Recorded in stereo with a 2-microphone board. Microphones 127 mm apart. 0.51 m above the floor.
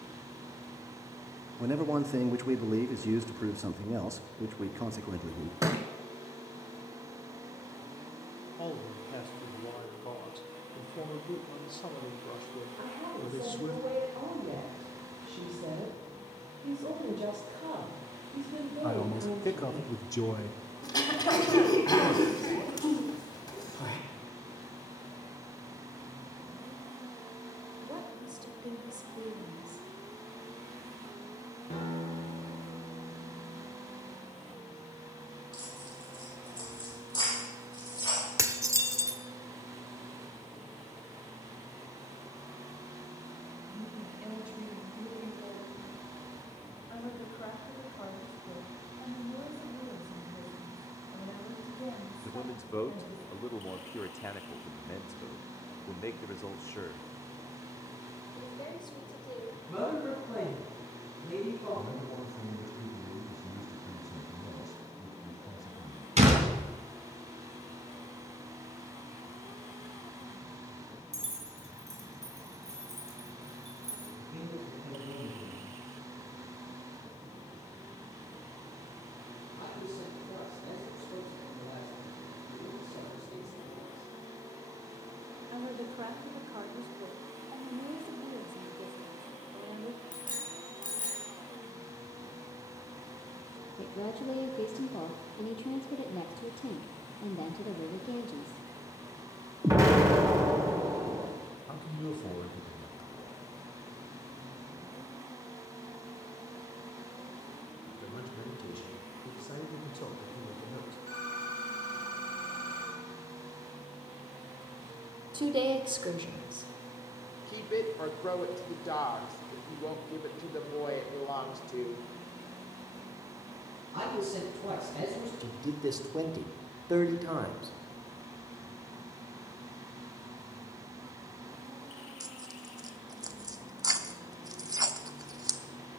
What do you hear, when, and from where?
1.6 s a man speaking: 20° right (ahead or behind), 0.8 m
5.6 s a thud: 25° right (ahead or behind), 1.1 m
8.6 s a man speaking: 40° left (ahead or behind), 1.0 m
12.8 s a woman speaking: 65° right (ahead or behind), 1.8 m
18.8 s a man speaking: 25° left (ahead or behind), 0.9 m
20.8 s throat clearing: 35° left (ahead or behind), 2 m
27.8 s a woman speaking: 30° right (ahead or behind), 1.6 m
31.7 s a guitar: 65° left (ahead or behind), 6.5 m
35.5 s tearing paper: 35° left (ahead or behind), 6.5 m
38.4 s dishes clattering: 25° right (ahead or behind), 1.0 m
43.7 s a woman speaking: 10° right (ahead or behind), 2.5 m
46.9 s a woman speaking: 30° left (ahead or behind), 3 m
52.2 s a man speaking: 20° left (ahead or behind), 0.7 m
58.4 s a woman speaking: 35° left (ahead or behind), 3 m
59.7 s a woman speaking: 10° left (ahead or behind), 4 m
61.7 s a man speaking: 30° left (ahead or behind), 2.5 m
66.2 s a door slam: 60° right (ahead or behind), 3 m
71.1 s keys jangling: 60° right (ahead or behind), 3.5 m
74.2 s a man speaking: 75° right (ahead or behind), 7 m
79.5 s a man speaking: 60° left (ahead or behind), 7.5 m
85.5 s a woman speaking: 40° right (ahead or behind), 1.4 m
90.1 s a bicycle bell: 80° left, 5 m
93.8 s a woman speaking: 45° left (ahead or behind), 0.9 m
99.6 s an explosion: 25° right (ahead or behind), 2 m
101.7 s a man speaking: 40° left (ahead or behind), 2 m
107.9 s a man speaking: 40° left (ahead or behind), 1.6 m
111.1 s a phone ringing: 75° right (ahead or behind), 5.5 m
115.3 s a woman speaking: 40° right (ahead or behind), 1.4 m
117.5 s a woman speaking: 30° left (ahead or behind), 1.5 m
123.9 s a man speaking: 60° right (ahead or behind), 5.5 m
125.4 s a man speaking: 30° right (ahead or behind), 1.3 m
132.2 s tearing paper: 30° right (ahead or behind), 0.7 m